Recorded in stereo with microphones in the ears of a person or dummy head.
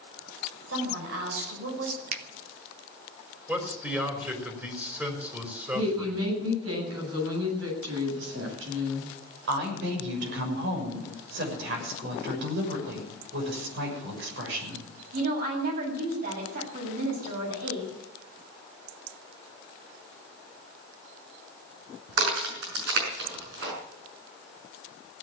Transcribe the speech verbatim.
Someone asked, what was... What's the object of these senseless suffering? Hey, you made me think of the winged victory this afternoon. I bade you to come home, said the tax collector deliberately, with a spiteful expression. You know, I never used that except for the minister or the aide.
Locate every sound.
0.7 s a woman speaking: 85° right, 5 m
2.1 s a finger snap: 50° right (ahead or behind), 1.8 m
3.5 s a man speaking: 10° right (ahead or behind), 3.5 m
5.7 s a woman speaking: 85° right, 8.5 m
9.5 s a woman speaking: 70° right (ahead or behind), 6.5 m
15.1 s a woman speaking: 60° right (ahead or behind), 7.5 m
22.1 s a crack: 75° right (ahead or behind), 5.5 m